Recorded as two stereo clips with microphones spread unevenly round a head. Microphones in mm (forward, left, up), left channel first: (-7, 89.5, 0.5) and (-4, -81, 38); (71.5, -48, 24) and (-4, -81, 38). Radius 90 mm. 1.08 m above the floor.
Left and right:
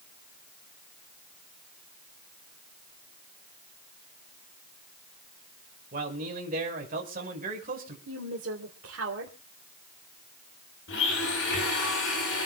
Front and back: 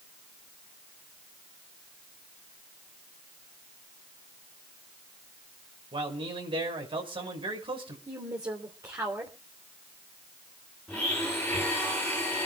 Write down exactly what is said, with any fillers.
While kneeling there, I felt someone very close to me. You miserable coward.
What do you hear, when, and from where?
5.9 s a man speaking: 135° right, 5 m
8.1 s a woman speaking: 105° right, 3 m
10.9 s a blender: 115° left, 9.5 m